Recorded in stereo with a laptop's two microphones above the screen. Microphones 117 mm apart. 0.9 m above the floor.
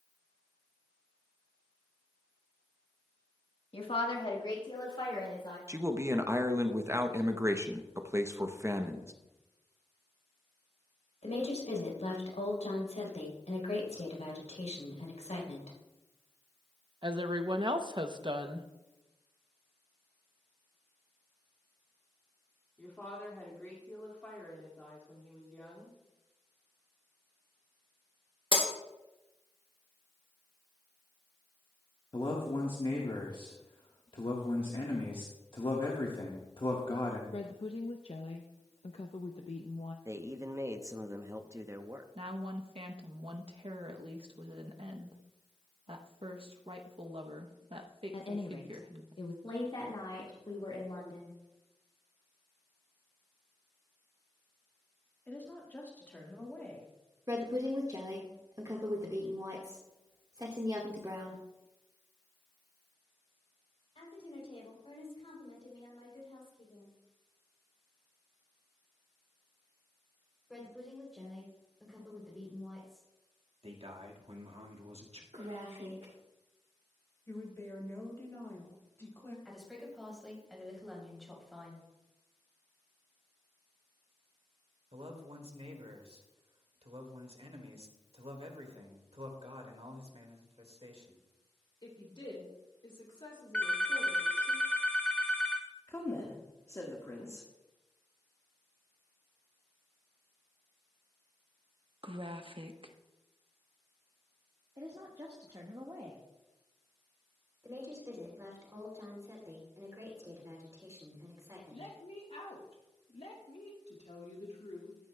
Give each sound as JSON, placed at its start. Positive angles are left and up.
{"t": 3.7, "sound": "a woman speaking", "side_deg": 50, "distance_m": 1.2}
{"t": 5.7, "sound": "a man speaking", "side_deg": -25, "distance_m": 0.6}
{"t": 11.2, "sound": "a woman speaking", "side_deg": 80, "distance_m": 4.0}
{"t": 17.0, "sound": "a woman speaking", "side_deg": -45, "distance_m": 0.6}
{"t": 22.8, "sound": "a woman speaking", "side_deg": 15, "distance_m": 2.0}
{"t": 28.5, "sound": "breaking glass", "side_deg": 45, "distance_m": 1.8}
{"t": 32.1, "sound": "a man speaking", "side_deg": 40, "distance_m": 1.2}
{"t": 37.3, "sound": "a woman speaking", "side_deg": 55, "distance_m": 0.6}
{"t": 40.0, "sound": "a man speaking", "side_deg": -25, "distance_m": 0.7}
{"t": 42.1, "sound": "a woman speaking", "side_deg": -50, "distance_m": 0.7}
{"t": 48.1, "sound": "a woman speaking", "side_deg": 50, "distance_m": 0.6}
{"t": 49.4, "sound": "a woman speaking", "side_deg": 40, "distance_m": 1.8}
{"t": 55.3, "sound": "a woman speaking", "side_deg": 15, "distance_m": 1.5}
{"t": 57.3, "sound": "a woman speaking", "side_deg": -30, "distance_m": 1.3}
{"t": 64.0, "sound": "a woman speaking", "side_deg": 55, "distance_m": 4.5}
{"t": 70.5, "sound": "a woman speaking", "side_deg": 0, "distance_m": 3.0}
{"t": 73.6, "sound": "a man speaking", "side_deg": -60, "distance_m": 1.6}
{"t": 75.3, "sound": "a woman speaking", "side_deg": -60, "distance_m": 2.5}
{"t": 77.3, "sound": "a woman speaking", "side_deg": 20, "distance_m": 4.0}
{"t": 79.5, "sound": "a woman speaking", "side_deg": -5, "distance_m": 2.5}
{"t": 84.9, "sound": "a man speaking", "side_deg": -55, "distance_m": 1.6}
{"t": 91.8, "sound": "a woman speaking", "side_deg": 45, "distance_m": 3.0}
{"t": 93.5, "sound": "a phone ringing", "side_deg": 10, "distance_m": 1.5}
{"t": 95.9, "sound": "a woman speaking", "side_deg": 25, "distance_m": 1.4}
{"t": 102.0, "sound": "a woman speaking", "side_deg": -45, "distance_m": 0.9}
{"t": 104.8, "sound": "a woman speaking", "side_deg": -30, "distance_m": 1.5}
{"t": 107.6, "sound": "a woman speaking", "side_deg": -30, "distance_m": 3.0}
{"t": 111.7, "sound": "a woman speaking", "side_deg": 60, "distance_m": 1.3}
{"t": 113.9, "sound": "a woman speaking", "side_deg": 70, "distance_m": 1.7}